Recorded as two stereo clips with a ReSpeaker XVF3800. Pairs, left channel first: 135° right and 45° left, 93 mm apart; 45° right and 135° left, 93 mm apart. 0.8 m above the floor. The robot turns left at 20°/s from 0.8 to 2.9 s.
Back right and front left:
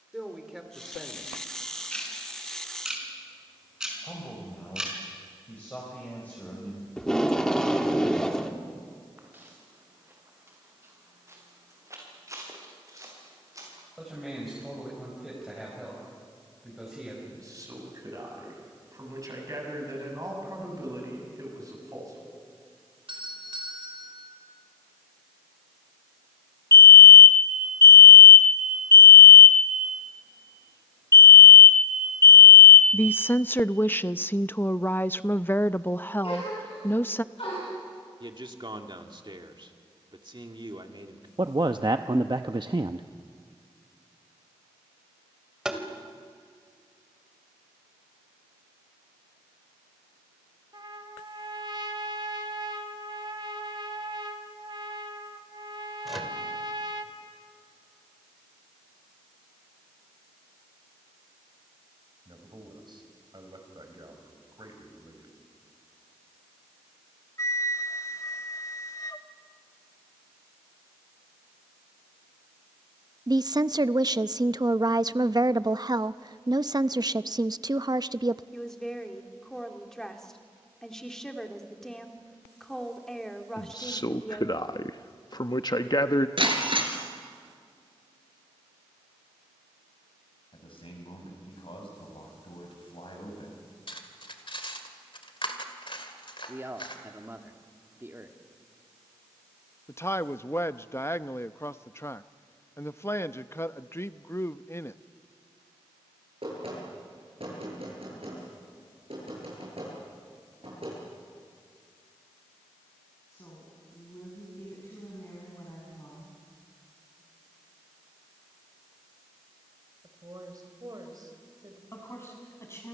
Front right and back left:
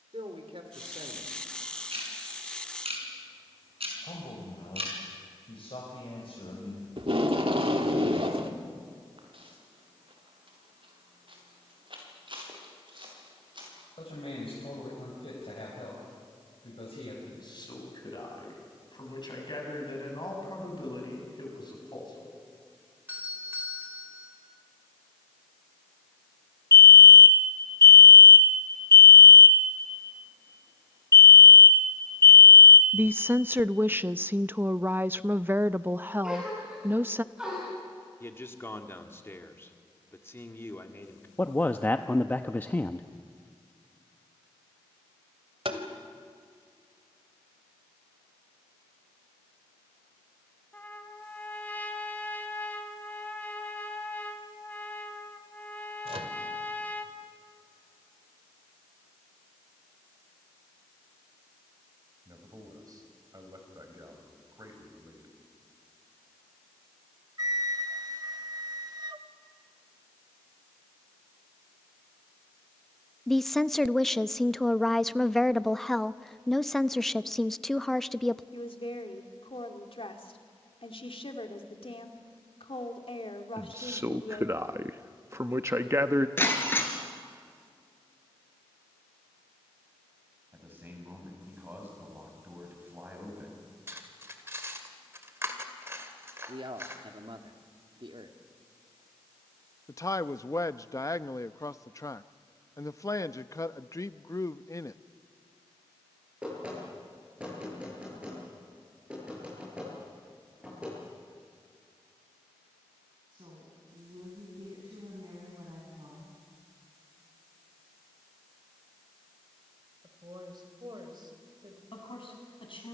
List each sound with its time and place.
0.1 s a man speaking: 130° left, 3 m; by 1.4 s 120° left, 3 m
1.9 s ticking: 150° left, 6 m; by 4.9 s 130° left, 6 m
4.0 s a man speaking: 60° right, 4.5 m
7.0 s tape being pulled: 145° left, 1.8 m
9.2 s footsteps: 115° left, 5 m; by 13.9 s 100° left, 8 m
14.0 s a man speaking: 45° right, 5.5 m
17.2 s a man speaking: 5° right, 6.5 m
23.1 s a doorbell: 65° left, 4.5 m
26.7 s a fire alarm: 85° right, 2.5 m
32.9 s a woman speaking: straight behind, 0.5 m
36.2 s a gasp: 145° right, 8.5 m
38.2 s a man speaking: 15° left, 2 m
41.4 s a man speaking: 20° left, 0.7 m
45.6 s tapping: 130° left, 2.5 m
50.7 s a trumpet: 25° left, 1.8 m
56.0 s a microwave: 135° left, 2 m
62.2 s a man speaking: 85° left, 4.5 m
67.4 s a flute: 175° left, 1.3 m
73.3 s a woman speaking: 40° left, 0.6 m
78.5 s a woman speaking: 50° right, 2.5 m
83.6 s a man speaking: 170° right, 0.8 m
86.4 s breaking glass: 20° left, 3 m
90.5 s a man speaking: 155° right, 6.5 m
93.9 s cutlery clinking: 165° right, 2 m
96.5 s a man speaking: 110° left, 1.7 m
99.9 s a man speaking: 85° right, 0.6 m
106.4 s knocking: 55° left, 9.5 m
113.3 s a woman speaking: 165° left, 6.5 m
120.0 s a woman speaking: 95° left, 4 m
121.9 s a man speaking: 70° right, 6 m